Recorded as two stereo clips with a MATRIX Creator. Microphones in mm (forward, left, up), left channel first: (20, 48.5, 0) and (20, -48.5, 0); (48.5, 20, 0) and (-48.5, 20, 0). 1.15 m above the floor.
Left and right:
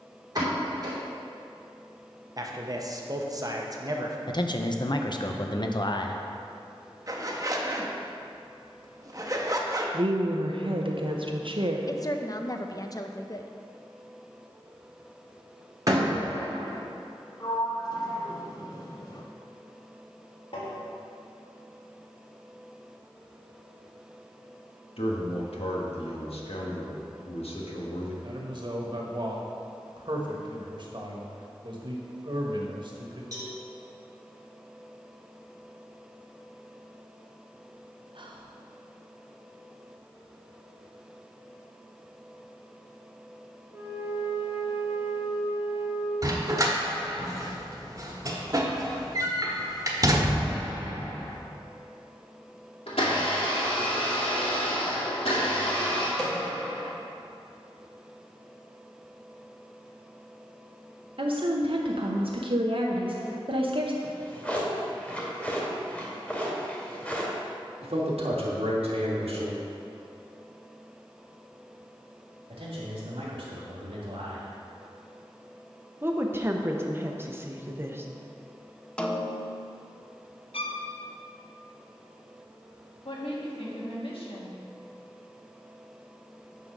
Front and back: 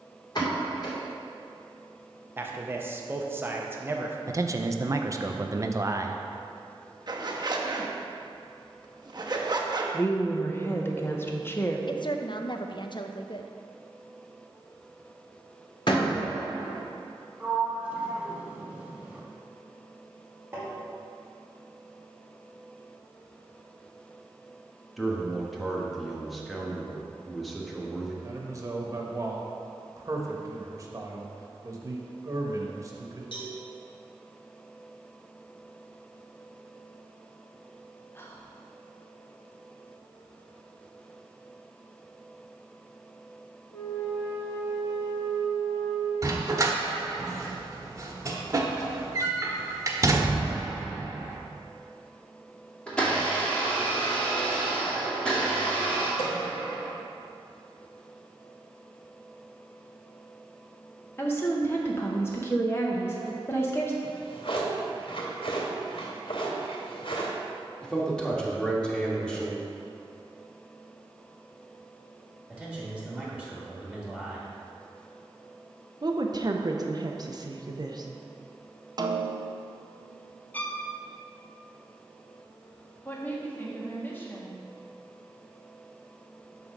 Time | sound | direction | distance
0.3 | a pop | 40° right | 2.5 m
2.4 | a man speaking | 120° right | 0.9 m
4.3 | a man speaking | 125° left | 0.6 m
7.1 | a zipper | 140° right | 0.8 m
9.9 | a woman speaking | 65° right | 0.8 m
11.9 | a woman speaking | 40° left | 0.6 m
15.9 | a door slam | 35° right | 2.5 m
17.4 | a sliding door | 110° left | 1.4 m
20.5 | tapping | 115° left | 2 m
25.0 | a man speaking | 90° left | 1.4 m
28.2 | a man speaking | 125° right | 1.2 m
33.3 | a cowbell | 35° right | 1.5 m
38.1 | whispering | 65° right | 1.0 m
43.7 | a flute | 40° right | 1.3 m
46.2 | a dog barking | 130° right | 1.2 m
52.9 | a blender | 80° left | 2 m
56.2 | a snare drum | straight ahead | 2 m
61.2 | a woman speaking | 65° right | 0.7 m
64.0 | a drawer | 10° left | 2.5 m
67.8 | a man speaking | 80° right | 1.6 m
72.5 | a man speaking | 85° right | 1.7 m
76.0 | a woman speaking | 150° right | 0.7 m
79.0 | a snare drum | 165° left | 0.6 m
80.5 | a violin | 70° left | 0.7 m
83.0 | a woman speaking | 70° left | 1.6 m